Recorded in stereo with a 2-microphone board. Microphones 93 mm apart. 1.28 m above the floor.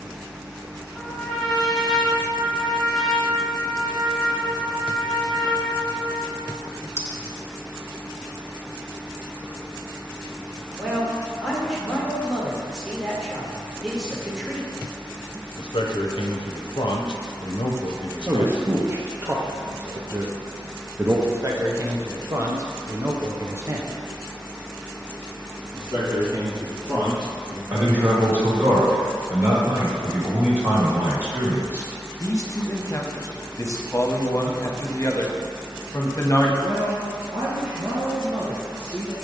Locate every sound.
0.9 s a trumpet: 10° left (ahead or behind), 1.4 m
7.0 s keys jangling: 30° right (ahead or behind), 1.1 m
10.8 s a man speaking: 5° right (ahead or behind), 1.6 m
15.6 s a man speaking: 65° left (ahead or behind), 0.8 m
18.3 s a man speaking: 25° right (ahead or behind), 0.6 m
21.3 s a man speaking: 30° right (ahead or behind), 0.9 m
25.7 s a man speaking: 55° right (ahead or behind), 1.9 m
27.7 s a man speaking: 25° right (ahead or behind), 2 m
32.2 s a man speaking: 35° left (ahead or behind), 0.8 m
36.6 s a man speaking: 40° right (ahead or behind), 1.3 m